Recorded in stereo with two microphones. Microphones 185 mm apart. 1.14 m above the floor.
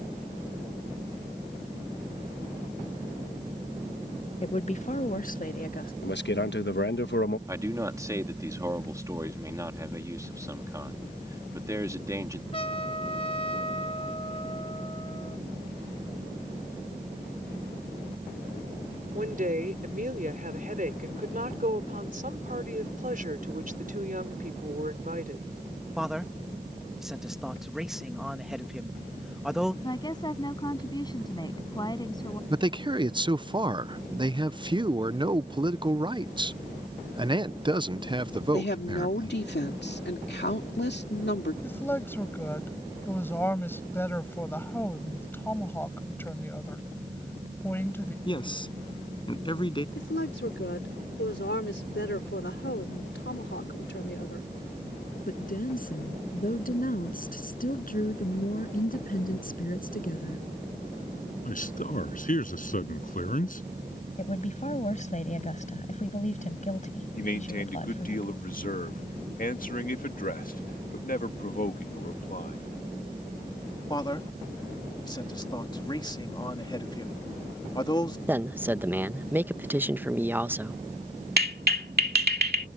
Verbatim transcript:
It would be far worse, Lady Augusta. We must get onto the veranda for a moment. I do not say that these horrible stories may not have a use of some kind, but there is a danger. One day, Amelia had a headache and could not go upon some party of pleasure to which the two young people were invited. Father, he sent his thoughts racing on ahead of him, although... I guess I have no contribution to make. Quiet is for... But they carry it so far. They have few or no political rights. An ant doesn't have the vote. They have apparently. no defense and countless numbered... His legs are good, though his arm is better for the hoe than the tomahawk can turn the other. Pointing to the... Yes. And every day... His legs were good, though his arm is better for the hoe than the tomahawk can turn the other. But dancing, though denounced, still drew the more independent spirits together. My stars, here's a sudden clearance. It would be far worse, Lady Augusta, if we believed him guilty. He maintained a good deal of reserve, answering if addressed, but never provoking a reply. Father, he sent his thoughts racing on ahead of him. Are those... Then, said the man, make a petition for me also.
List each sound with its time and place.
4.4 s a woman speaking: 35° left (ahead or behind); by 5.9 s 55° left (ahead or behind)
6.0 s a man speaking: 75° left (ahead or behind)
7.5 s a man speaking: 15° right (ahead or behind)
12.5 s a trumpet: 30° left (ahead or behind)
19.1 s a woman speaking: 50° right (ahead or behind)
26.0 s a man speaking: 5° right (ahead or behind)
29.8 s a woman speaking: 20° left (ahead or behind)
32.5 s a man speaking: 25° right (ahead or behind)
38.5 s a woman speaking: 70° left (ahead or behind)
41.6 s a woman speaking: 10° left (ahead or behind)
48.2 s a man speaking: 25° left (ahead or behind)
50.0 s a woman speaking: 85° left
55.3 s a woman speaking: 50° left (ahead or behind)
61.5 s a man speaking: 45° left (ahead or behind)
64.2 s a woman speaking: 40° left (ahead or behind)
67.2 s a man speaking: 50° left (ahead or behind)
73.9 s a man speaking: 25° left (ahead or behind)
78.3 s a man speaking: 10° right (ahead or behind)
81.4 s a clap: 60° right (ahead or behind)